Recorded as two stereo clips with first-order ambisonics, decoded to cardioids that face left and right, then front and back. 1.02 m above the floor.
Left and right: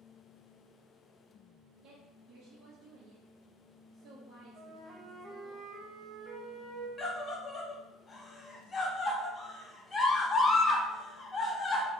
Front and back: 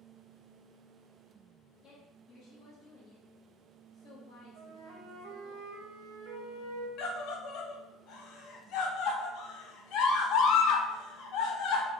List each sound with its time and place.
1.8 s a woman speaking: 35° right, 0.9 m
4.5 s a flute: 155° right, 0.7 m
7.0 s a scream: 25° left, 0.6 m